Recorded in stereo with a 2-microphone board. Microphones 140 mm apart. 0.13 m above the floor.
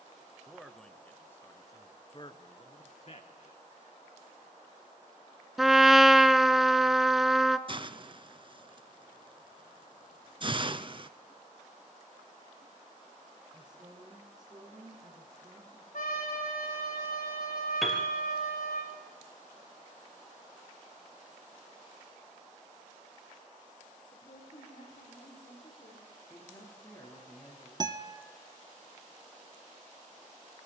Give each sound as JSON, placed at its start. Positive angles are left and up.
{"t": 0.5, "sound": "a man speaking", "side_deg": -5, "distance_m": 1.6}
{"t": 5.6, "sound": "a trumpet", "side_deg": 0, "distance_m": 0.7}
{"t": 7.7, "sound": "a hiss", "side_deg": -40, "distance_m": 0.6}
{"t": 13.5, "sound": "a woman speaking", "side_deg": -30, "distance_m": 5.0}
{"t": 15.9, "sound": "a trumpet", "side_deg": 80, "distance_m": 5.0}
{"t": 17.8, "sound": "a piano", "side_deg": 0, "distance_m": 3.5}
{"t": 24.1, "sound": "a woman speaking", "side_deg": 55, "distance_m": 8.0}
{"t": 26.3, "sound": "a man speaking", "side_deg": 20, "distance_m": 8.0}
{"t": 27.8, "sound": "a guitar", "side_deg": -30, "distance_m": 1.2}